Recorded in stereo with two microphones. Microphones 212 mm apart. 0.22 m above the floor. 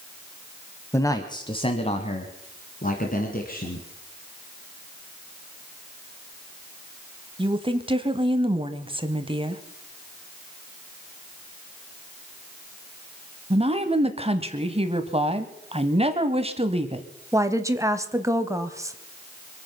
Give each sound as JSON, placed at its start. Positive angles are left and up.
{"t": 0.9, "sound": "a man speaking", "side_deg": 10, "distance_m": 1.0}
{"t": 7.4, "sound": "a woman speaking", "side_deg": -25, "distance_m": 1.1}
{"t": 13.5, "sound": "a woman speaking", "side_deg": -30, "distance_m": 1.3}
{"t": 17.3, "sound": "a woman speaking", "side_deg": -15, "distance_m": 0.9}